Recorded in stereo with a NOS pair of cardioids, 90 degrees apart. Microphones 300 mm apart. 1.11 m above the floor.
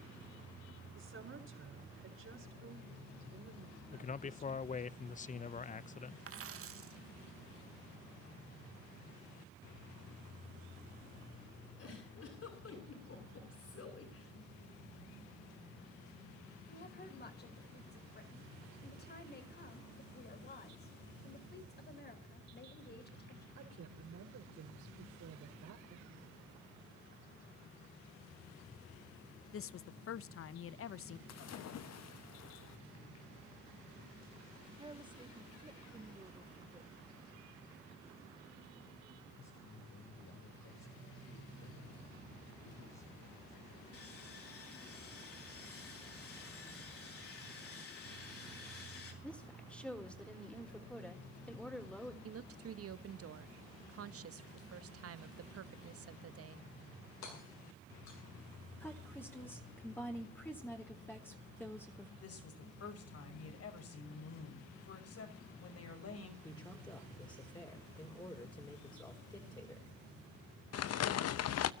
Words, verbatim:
The summer term had just opened in the We could not be far away from the scene of our accident. Silly. We have heard much of the fleets of Britain, and the time may come, if we are wise, when the fleets of America may engage against other. I can't remember things before that happened. This was the first time he had ever seen. This fact shows that in the Anthropoda, in order low, he looked through the open door, conscious for the first time of the perfectness of the day. Cut crystals combining prismatic effects with those of a... This was the first time he had ever seen the moon, for except when they are laying... He trumped up this affair in order to make himself dictator.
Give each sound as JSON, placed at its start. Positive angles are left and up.
{"t": 0.9, "sound": "a woman speaking", "azimuth_deg": -45, "distance_m": 4.5}
{"t": 3.9, "sound": "a man speaking", "azimuth_deg": 25, "distance_m": 0.6}
{"t": 6.3, "sound": "a dropped coin", "azimuth_deg": -50, "distance_m": 1.5}
{"t": 11.8, "sound": "a giggle", "azimuth_deg": 55, "distance_m": 10.0}
{"t": 16.7, "sound": "a woman speaking", "azimuth_deg": 35, "distance_m": 4.5}
{"t": 23.6, "sound": "a woman speaking", "azimuth_deg": -55, "distance_m": 5.5}
{"t": 29.5, "sound": "a woman speaking", "azimuth_deg": 45, "distance_m": 0.7}
{"t": 31.3, "sound": "a splash", "azimuth_deg": 60, "distance_m": 0.8}
{"t": 34.8, "sound": "a woman speaking", "azimuth_deg": -15, "distance_m": 1.5}
{"t": 39.4, "sound": "a man speaking", "azimuth_deg": 60, "distance_m": 4.0}
{"t": 43.9, "sound": "sawing", "azimuth_deg": 45, "distance_m": 7.5}
{"t": 49.2, "sound": "a woman speaking", "azimuth_deg": 5, "distance_m": 4.0}
{"t": 52.2, "sound": "a woman speaking", "azimuth_deg": -50, "distance_m": 1.1}
{"t": 57.2, "sound": "hammering", "azimuth_deg": 70, "distance_m": 8.5}
{"t": 58.8, "sound": "a woman speaking", "azimuth_deg": 5, "distance_m": 3.5}
{"t": 62.2, "sound": "a woman speaking", "azimuth_deg": 50, "distance_m": 5.5}
{"t": 66.4, "sound": "a man speaking", "azimuth_deg": 15, "distance_m": 4.5}
{"t": 70.7, "sound": "crumpling", "azimuth_deg": 55, "distance_m": 0.8}